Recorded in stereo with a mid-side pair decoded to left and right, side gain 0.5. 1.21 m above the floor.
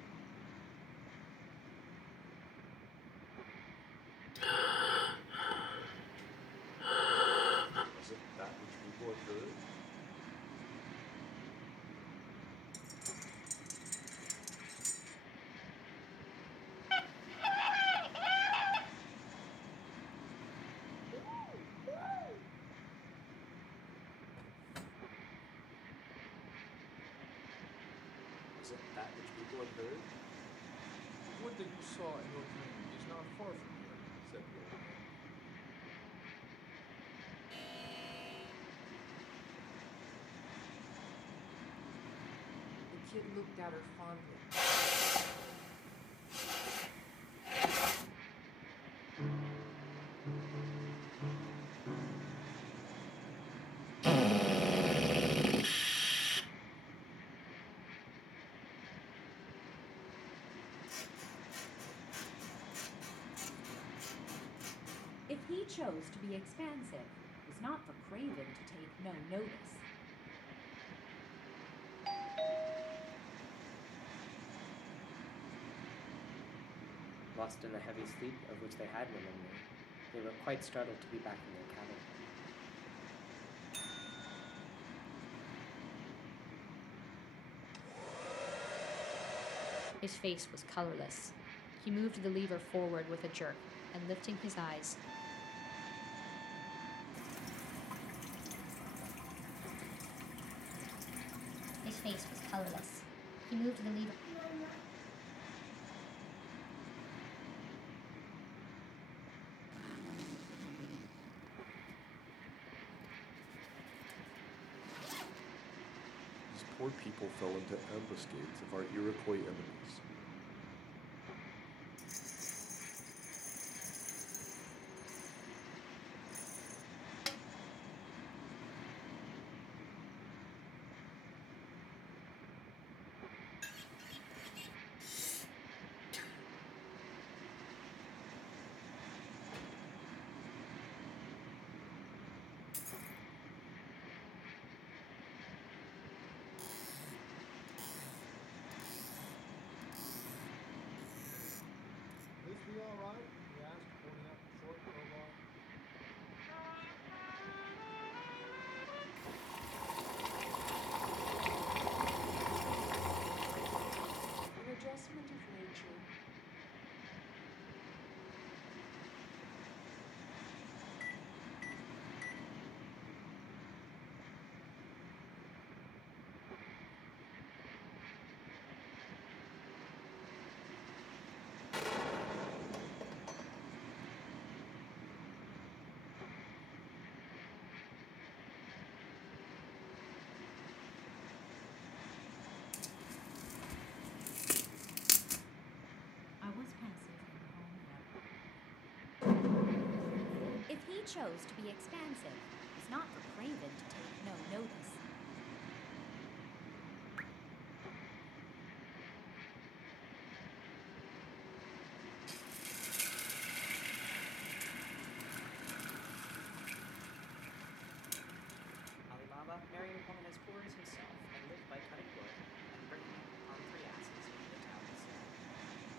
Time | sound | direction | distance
4.3 | breathing | 65° left | 1.1 m
7.9 | a man speaking | 25° left | 1.3 m
12.7 | cutlery clinking | 5° right | 0.7 m
16.9 | a scream | 25° left | 1.5 m
21.1 | a bird | 10° right | 0.8 m
24.4 | a drawer | 20° left | 1.4 m
28.6 | a man speaking | 30° left | 1.2 m
31.3 | a man speaking | 10° left | 1.0 m
37.5 | a buzzer | 20° right | 0.9 m
42.9 | a woman speaking | 60° left | 1.1 m
44.5 | a whoosh | 50° left | 1.1 m
49.2 | a piano | 5° left | 0.6 m
54.0 | a drill | 5° left | 1.1 m
60.9 | scissors | 60° left | 1.1 m
65.3 | a woman speaking | 10° left | 0.8 m
72.1 | a doorbell | 5° right | 1.1 m
77.3 | a man speaking | 25° left | 1.0 m
83.7 | a bell | 15° right | 0.7 m
87.7 | a hair dryer | 30° left | 1.4 m
90.0 | a woman speaking | 50° left | 0.5 m
95.1 | a trumpet | 15° left | 1.4 m
97.1 | dripping | 50° left | 1.0 m
101.8 | a woman speaking | 20° left | 1.5 m
104.2 | a child speaking | 70° left | 1.3 m
109.7 | a zipper | straight ahead | 0.6 m
116.5 | a man speaking | 20° right | 0.7 m
122.0 | a rattle | 15° left | 1.1 m
127.3 | a snare drum | 25° left | 1.5 m
133.6 | a bird | 25° left | 1.5 m
135.0 | breathing | 50° left | 1.0 m
139.5 | a gunshot | 20° left | 1.1 m
142.7 | a dropped coin | 20° left | 1.6 m
146.6 | cutlery clinking | straight ahead | 0.8 m
152.4 | a man speaking | 10° left | 1.0 m
156.5 | a trumpet | 65° left | 0.9 m
159.2 | boiling | 15° left | 1.4 m
164.6 | a woman speaking | 30° left | 1.3 m
171.0 | a microwave | 20° left | 1.5 m
181.7 | a gunshot | 15° left | 1.1 m
192.7 | tearing paper | 35° left | 1.1 m
196.4 | a woman speaking | 20° left | 1.6 m
199.2 | a door slam | 50° left | 1.2 m
200.7 | a woman speaking | 15° right | 0.5 m
207.2 | dripping | 25° right | 0.5 m
212.3 | frying | 5° right | 0.9 m
219.1 | a man speaking | 35° left | 1.3 m